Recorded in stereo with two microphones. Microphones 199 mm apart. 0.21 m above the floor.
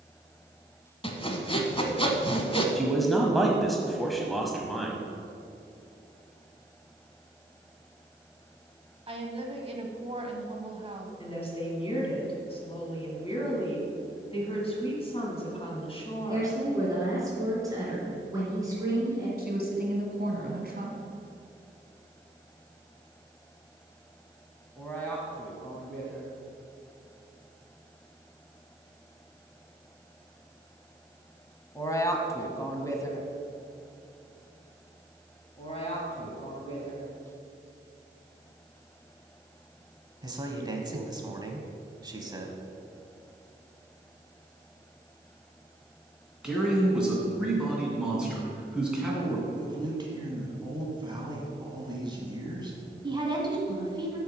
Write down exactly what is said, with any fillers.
She was not like this before she lost her mind. And as they neared it, slowly and wearily, they heard sweet songs upon the shore. Scarcely were the last words uttered when he screamed and she was sitting in the corner of a trough. Where I off to? Going with her? Where I off to? Going with her? Where I off to? Going with her? I saw you dancing this morning, she said. Geryon was a three-bodied monster whose cattle were. He lived here in the old valley all these years? He had ended from a fever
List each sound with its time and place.
1.0 s sawing: 30° left (ahead or behind), 1.0 m
2.8 s a man speaking: centre (ahead or behind), 1.0 m
9.1 s a woman speaking: 30° right (ahead or behind), 1.1 m
11.2 s a woman speaking: 30° left (ahead or behind), 2 m
16.3 s a woman speaking: 20° right (ahead or behind), 3 m
19.4 s a woman speaking: 50° right (ahead or behind), 2.0 m
24.8 s a woman speaking: 10° left (ahead or behind), 1.2 m
31.8 s a woman speaking: 15° left (ahead or behind), 1.2 m
35.6 s a woman speaking: 35° left (ahead or behind), 1.5 m
40.2 s a man speaking: 20° right (ahead or behind), 1.1 m
46.4 s a man speaking: 5° right (ahead or behind), 2.5 m
49.5 s a man speaking: 20° right (ahead or behind), 2.0 m
53.0 s a woman speaking: 20° right (ahead or behind), 1.9 m